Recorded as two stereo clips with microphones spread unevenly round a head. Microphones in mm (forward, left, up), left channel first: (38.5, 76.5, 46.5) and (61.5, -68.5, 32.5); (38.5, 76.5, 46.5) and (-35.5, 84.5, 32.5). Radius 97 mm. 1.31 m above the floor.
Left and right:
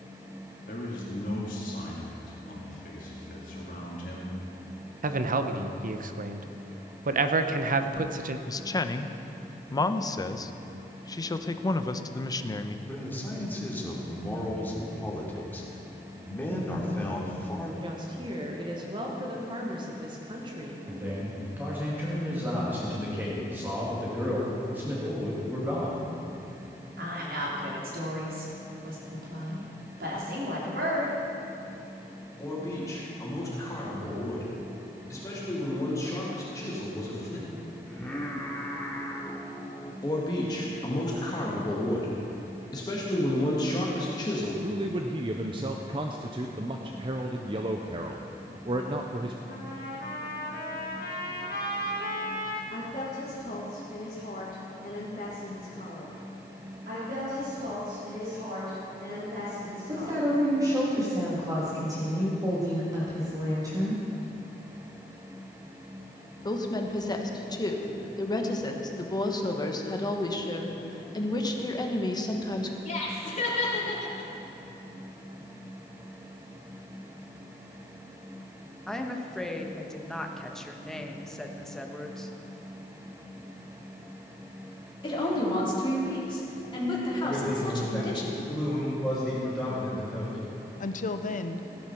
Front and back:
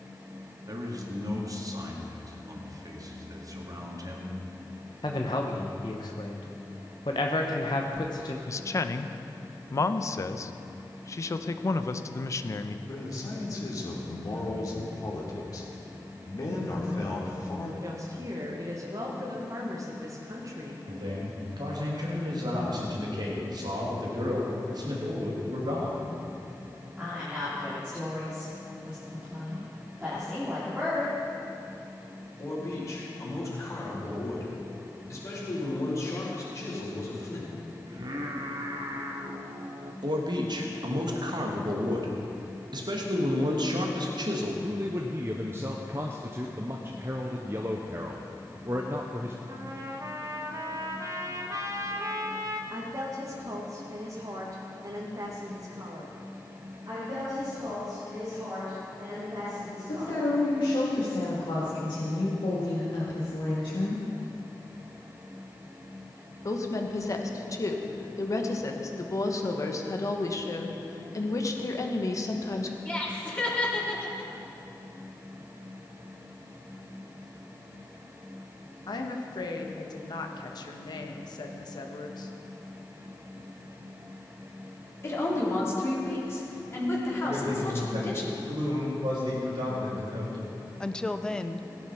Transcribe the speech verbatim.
There is no sign on the faces that surround him. Heaven help me, he exclaimed. Whatever can have put such an... Miss Channing, Mom says she shall take one of us to the missionary meeting. But in the sciences of morals and politics, men are found far... Just here, it is well for the farmers of this country. Then Tarzan turned his eyes into the cave and saw that the girl and Snifflewood were gone. I not good at stories, Whistle replied, but I seem like a bird. Or a beech, a most cardinal wood, especially when one's sharpest chisel was a flint. Or a beech, a most cardinal wood, especially when one's sharpest chisel. Truly would he of himself constitute the much heralded Yellow Peril, were it not for his... I felt his pulse in his heart and unfastened his collar. I felt his pulse in his heart and unfastened his collar. What's that over your shoulder, Santa Claus continued, holding up his lantern. Both men possessed, too, the reticence the Borlsovers had always shown, in which their enemies sometimes... Yes! I am afraid I did not catch your name, said Miss Edwards. It only wants three weeks, and with the house in such a condition. Gloom was the predominant note. Until then,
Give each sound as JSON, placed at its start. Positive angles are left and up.
{"t": 0.7, "sound": "a man speaking", "azimuth_deg": 145, "distance_m": 2.5}
{"t": 5.0, "sound": "a man speaking", "azimuth_deg": -55, "distance_m": 0.8}
{"t": 8.5, "sound": "a man speaking", "azimuth_deg": 35, "distance_m": 0.7}
{"t": 12.9, "sound": "a man speaking", "azimuth_deg": 25, "distance_m": 3.0}
{"t": 17.8, "sound": "a woman speaking", "azimuth_deg": -140, "distance_m": 1.6}
{"t": 20.9, "sound": "a man speaking", "azimuth_deg": -160, "distance_m": 2.5}
{"t": 27.0, "sound": "a woman speaking", "azimuth_deg": -105, "distance_m": 3.5}
{"t": 32.4, "sound": "a man speaking", "azimuth_deg": 35, "distance_m": 4.5}
{"t": 37.9, "sound": "singing", "azimuth_deg": 175, "distance_m": 1.1}
{"t": 40.0, "sound": "a man speaking", "azimuth_deg": 170, "distance_m": 1.5}
{"t": 44.6, "sound": "a man speaking", "azimuth_deg": -135, "distance_m": 0.6}
{"t": 49.5, "sound": "a trumpet", "azimuth_deg": 135, "distance_m": 1.6}
{"t": 52.7, "sound": "a woman speaking", "azimuth_deg": 150, "distance_m": 2.0}
{"t": 56.9, "sound": "a woman speaking", "azimuth_deg": -115, "distance_m": 6.0}
{"t": 59.9, "sound": "a woman speaking", "azimuth_deg": -15, "distance_m": 2.0}
{"t": 66.5, "sound": "a woman speaking", "azimuth_deg": 35, "distance_m": 1.5}
{"t": 72.8, "sound": "laughter", "azimuth_deg": 65, "distance_m": 4.5}
{"t": 78.9, "sound": "a woman speaking", "azimuth_deg": 15, "distance_m": 1.4}
{"t": 85.0, "sound": "a woman speaking", "azimuth_deg": 45, "distance_m": 3.5}
{"t": 87.2, "sound": "a man speaking", "azimuth_deg": -170, "distance_m": 4.5}
{"t": 90.8, "sound": "a woman speaking", "azimuth_deg": 80, "distance_m": 0.8}